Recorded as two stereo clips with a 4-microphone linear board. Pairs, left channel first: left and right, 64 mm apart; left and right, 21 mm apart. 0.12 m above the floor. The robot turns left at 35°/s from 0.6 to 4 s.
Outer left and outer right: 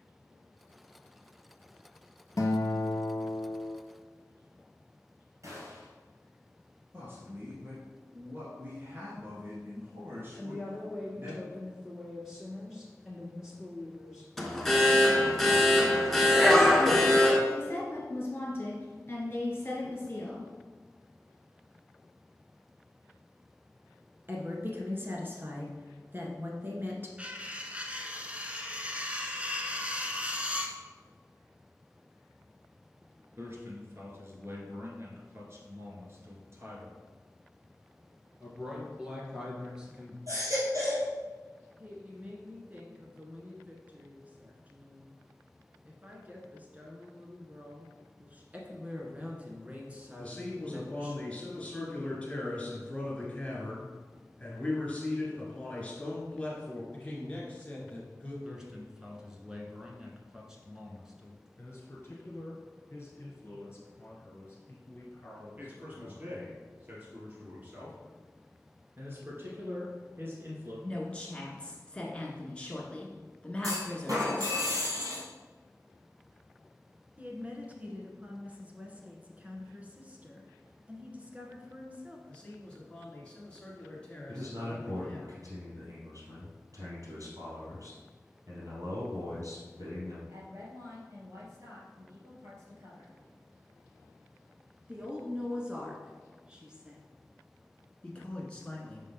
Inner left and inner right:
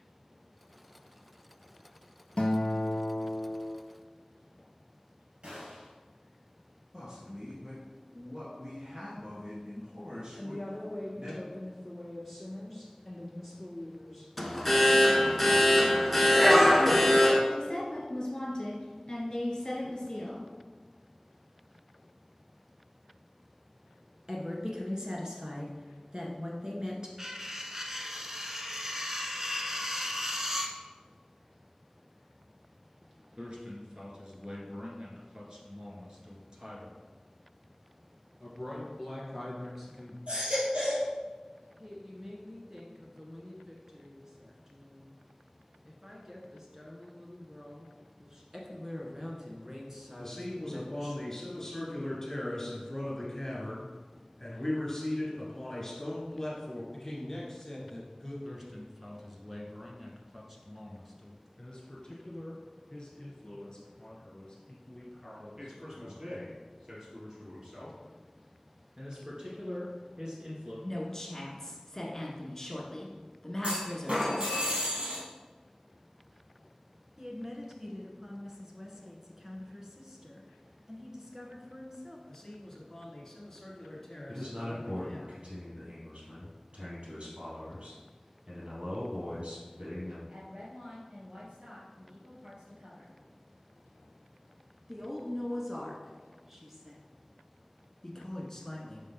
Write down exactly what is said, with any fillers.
Possibly, but what we have of it in Horace. And the other way we open is the way of sinners and the misbelievers. They said what was wanted, and they said it was zeal. Edward, becoming satisfied that what they meant Thurston felt his laboring and clutched moments to the title. A bright black-eyed Mexican. Hey, you make me think of the winning victory this afternoon. If I get this darling little girl, everywhere around him reigns silence. The seat was upon the semicircular terrace in front of the cavern, and we were seated upon a stone platform. The king next said that good Thurston felt his laboring and clutched moments to in this particular, his influence upon her was equally powerful. It's Christmas Day, said Scrooge to himself. In this particular, his influence. No chance, said Anthony shortly. The masters are. He had meditated upon Missus Westgate's account of her sister, and he discovered for himself. The seat was upon the semicircular terrace. It is not important, continued the Englishman, turning to his followers, and in a low voice bidding them. And red wine and white stock in equal parts to cover. The old Noah's Ark, she said. He colored slightly.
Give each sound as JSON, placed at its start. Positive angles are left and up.
{"t": 2.4, "sound": "a guitar", "azimuth_deg": 85, "distance_m": 1.1}
{"t": 5.4, "sound": "a gunshot", "side_deg": -55, "distance_m": 2.5}
{"t": 6.9, "sound": "a man speaking", "side_deg": -35, "distance_m": 1.7}
{"t": 10.3, "sound": "a woman speaking", "side_deg": 0, "distance_m": 1.6}
{"t": 14.4, "sound": "an alarm", "side_deg": 5, "distance_m": 0.8}
{"t": 17.5, "sound": "a woman speaking", "side_deg": 35, "distance_m": 2.0}
{"t": 24.3, "sound": "a woman speaking", "side_deg": -35, "distance_m": 1.3}
{"t": 27.2, "sound": "cutlery clinking", "side_deg": -20, "distance_m": 0.7}
{"t": 33.4, "sound": "a man speaking", "side_deg": -40, "distance_m": 1.7}
{"t": 38.4, "sound": "a man speaking", "side_deg": -10, "distance_m": 1.7}
{"t": 40.3, "sound": "a baby crying", "side_deg": -55, "distance_m": 2.5}
{"t": 41.8, "sound": "a woman speaking", "side_deg": -25, "distance_m": 1.3}
{"t": 48.5, "sound": "a man speaking", "side_deg": -20, "distance_m": 1.2}
{"t": 50.2, "sound": "a man speaking", "side_deg": 15, "distance_m": 2.0}
{"t": 56.9, "sound": "a man speaking", "side_deg": 20, "distance_m": 2.0}
{"t": 58.4, "sound": "a man speaking", "side_deg": -10, "distance_m": 1.2}
{"t": 61.6, "sound": "a man speaking", "side_deg": 40, "distance_m": 1.8}
{"t": 65.6, "sound": "a man speaking", "side_deg": -30, "distance_m": 3.0}
{"t": 69.0, "sound": "a man speaking", "side_deg": -35, "distance_m": 1.9}
{"t": 70.8, "sound": "a woman speaking", "side_deg": 15, "distance_m": 1.3}
{"t": 73.6, "sound": "a clunk", "side_deg": -65, "distance_m": 3.0}
{"t": 77.2, "sound": "a woman speaking", "side_deg": -25, "distance_m": 1.1}
{"t": 82.3, "sound": "a man speaking", "side_deg": 15, "distance_m": 1.6}
{"t": 84.3, "sound": "a man speaking", "side_deg": -65, "distance_m": 3.0}
{"t": 90.3, "sound": "a woman speaking", "side_deg": -50, "distance_m": 2.5}
{"t": 94.9, "sound": "a woman speaking", "side_deg": -15, "distance_m": 1.4}
{"t": 98.0, "sound": "a man speaking", "side_deg": 20, "distance_m": 1.0}